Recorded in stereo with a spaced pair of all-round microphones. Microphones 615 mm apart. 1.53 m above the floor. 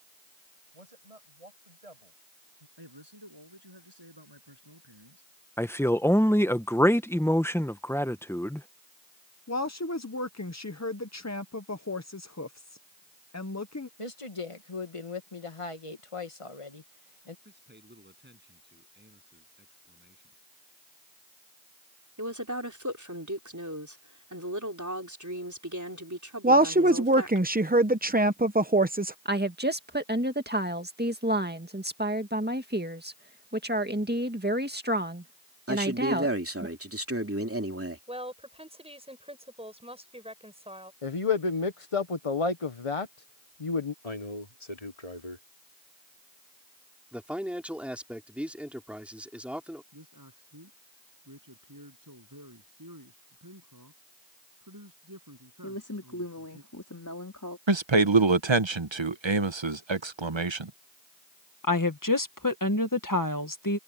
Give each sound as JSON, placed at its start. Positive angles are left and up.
{"t": 0.7, "sound": "a man speaking", "side_deg": -75}
{"t": 2.8, "sound": "a man speaking", "side_deg": -40}
{"t": 5.6, "sound": "a man speaking", "side_deg": 5}
{"t": 9.5, "sound": "a woman speaking", "side_deg": 25}
{"t": 14.0, "sound": "a woman speaking", "side_deg": 55}
{"t": 17.4, "sound": "a man speaking", "side_deg": -15}
{"t": 22.2, "sound": "a woman speaking", "side_deg": -30}
{"t": 26.4, "sound": "a woman speaking", "side_deg": -15}
{"t": 29.2, "sound": "a woman speaking", "side_deg": -15}
{"t": 35.7, "sound": "a man speaking", "side_deg": -20}
{"t": 38.1, "sound": "a woman speaking", "side_deg": -10}
{"t": 41.0, "sound": "a man speaking", "side_deg": 60}
{"t": 44.0, "sound": "a man speaking", "side_deg": 75}
{"t": 47.1, "sound": "a man speaking", "side_deg": 0}
{"t": 49.9, "sound": "a man speaking", "side_deg": -30}
{"t": 55.6, "sound": "a woman speaking", "side_deg": 30}
{"t": 57.7, "sound": "a man speaking", "side_deg": -45}
{"t": 61.6, "sound": "a woman speaking", "side_deg": 30}